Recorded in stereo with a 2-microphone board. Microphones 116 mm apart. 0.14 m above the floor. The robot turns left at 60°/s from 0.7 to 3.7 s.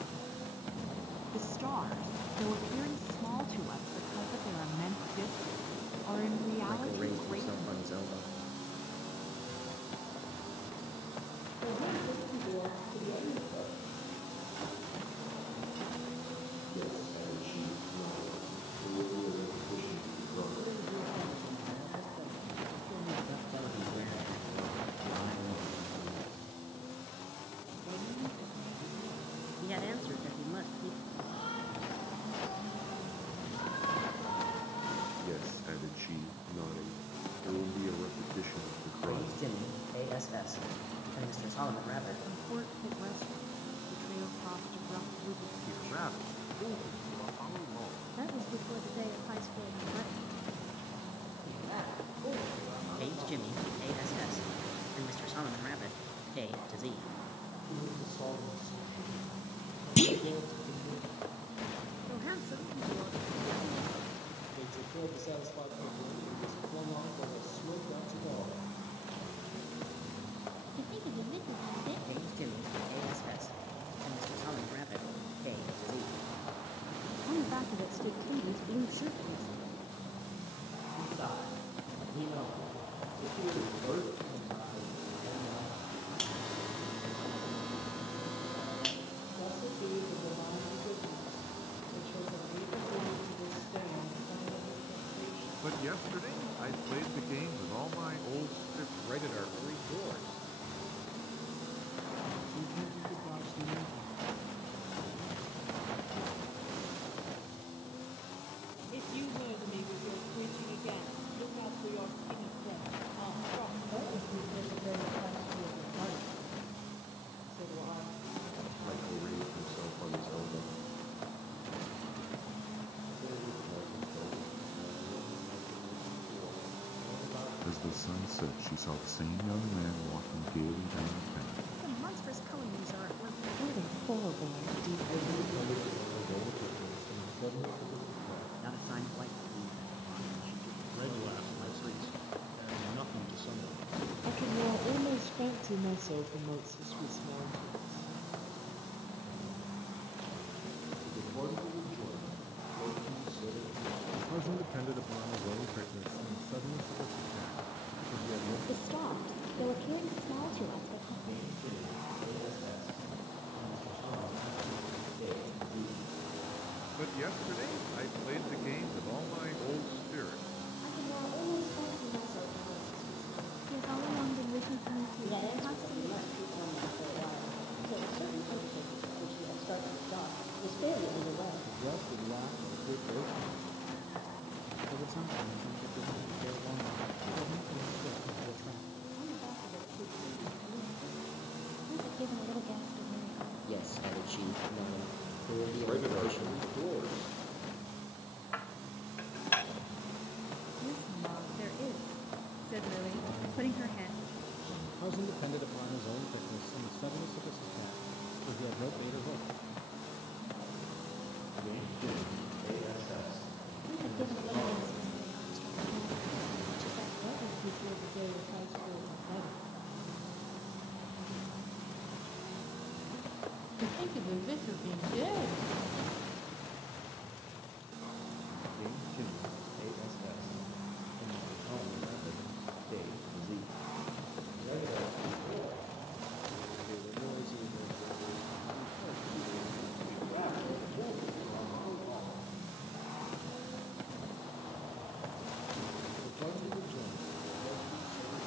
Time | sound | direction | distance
1.3 | a woman speaking | 20° right (ahead or behind) | 1.2 m
6.7 | a man speaking | 25° right (ahead or behind) | 2.5 m
11.6 | a woman speaking | 60° left (ahead or behind) | 7 m
16.7 | a man speaking | 70° left (ahead or behind) | 8.5 m
20.6 | a man speaking | 45° right (ahead or behind) | 2.5 m
23.5 | a man speaking | 65° right (ahead or behind) | 9.5 m
27.9 | a man speaking | 50° right (ahead or behind) | 3.5 m
29.6 | a woman speaking | 15° right (ahead or behind) | 1.9 m
31.1 | a shout | 50° left (ahead or behind) | 5.5 m
35.2 | a man speaking | 20° right (ahead or behind) | 2.5 m
39.1 | a man speaking | 25° left (ahead or behind) | 6.5 m
42.2 | a woman speaking | 20° right (ahead or behind) | 1.2 m
45.6 | a man speaking | 20° left (ahead or behind) | 1.3 m
48.2 | a woman speaking | 25° right (ahead or behind) | 1.8 m
51.5 | a man speaking | 45° right (ahead or behind) | 6.5 m
53.0 | a man speaking | 5° right (ahead or behind) | 2.5 m
57.7 | a man speaking | 40° left (ahead or behind) | 8.5 m
60.0 | a clunk | 80° left | 0.7 m
62.1 | a woman speaking | 30° right (ahead or behind) | 1.5 m
64.5 | a man speaking | 80° left | 6 m
70.8 | a woman speaking | 50° right (ahead or behind) | 2.5 m
72.1 | a man speaking | 25° right (ahead or behind) | 3 m
77.3 | a woman speaking | 30° right (ahead or behind) | 1.1 m
81.0 | a man speaking | 45° right (ahead or behind) | 7.5 m
86.2 | a buzzer | 5° left (ahead or behind) | 1.3 m
89.4 | a woman speaking | 55° left (ahead or behind) | 9 m
95.6 | a man speaking | 20° right (ahead or behind) | 1.2 m
99.0 | a man speaking | 10° left (ahead or behind) | 1.8 m
102.5 | a man speaking | centre (ahead or behind) | 1.3 m
108.9 | a woman speaking | 60° left (ahead or behind) | 3 m
113.9 | a woman speaking | 15° right (ahead or behind) | 10 m
117.5 | a woman speaking | 70° right (ahead or behind) | 4.5 m
118.8 | a man speaking | 10° left (ahead or behind) | 6 m
123.2 | a man speaking | 40° right (ahead or behind) | 4.5 m
127.6 | a man speaking | 25° left (ahead or behind) | 1.1 m
131.8 | a man speaking | 25° right (ahead or behind) | 1.2 m
133.6 | a woman speaking | 5° left (ahead or behind) | 3 m
135.1 | a man speaking | 75° left (ahead or behind) | 6 m
138.6 | a man speaking | 15° right (ahead or behind) | 1.2 m
140.9 | a man speaking | 45° right (ahead or behind) | 1.8 m
144.2 | a woman speaking | 65° right (ahead or behind) | 3 m
151.0 | a man speaking | 10° right (ahead or behind) | 7 m
154.3 | a man speaking | 20° right (ahead or behind) | 1.7 m
158.7 | a woman speaking | 50° left (ahead or behind) | 3 m
161.2 | a man speaking | 75° right (ahead or behind) | 10 m
167.0 | a man speaking | 15° left (ahead or behind) | 1.7 m
170.8 | a woman speaking | 35° left (ahead or behind) | 9.5 m
173.7 | a woman speaking | 20° right (ahead or behind) | 1.4 m
175.2 | a woman speaking | 40° left (ahead or behind) | 6 m
181.7 | a man speaking | 45° right (ahead or behind) | 2.5 m
184.9 | a man speaking | 25° right (ahead or behind) | 3.5 m
189.2 | a woman speaking | 5° left (ahead or behind) | 4.5 m
191.9 | a woman speaking | 10° right (ahead or behind) | 4 m
193.6 | a man speaking | 55° left (ahead or behind) | 3 m
195.7 | a man speaking | centre (ahead or behind) | 4.5 m
198.5 | dishes clattering | 20° left (ahead or behind) | 0.8 m
200.8 | a woman speaking | 15° left (ahead or behind) | 2.5 m
203.1 | a man speaking | 40° left (ahead or behind) | 9.5 m
205.0 | a man speaking | 50° left (ahead or behind) | 1.9 m
211.6 | a man speaking | 15° left (ahead or behind) | 9 m
213.9 | a woman speaking | centre (ahead or behind) | 6.5 m
217.2 | a woman speaking | 60° right (ahead or behind) | 4 m
223.8 | a woman speaking | 5° left (ahead or behind) | 5 m
228.8 | a man speaking | 25° right (ahead or behind) | 3 m
234.5 | a man speaking | 80° right | 9 m
236.9 | a man speaking | 50° left (ahead or behind) | 2 m
240.1 | a man speaking | 80° left | 9.5 m
246.1 | a man speaking | 60° left (ahead or behind) | 4.5 m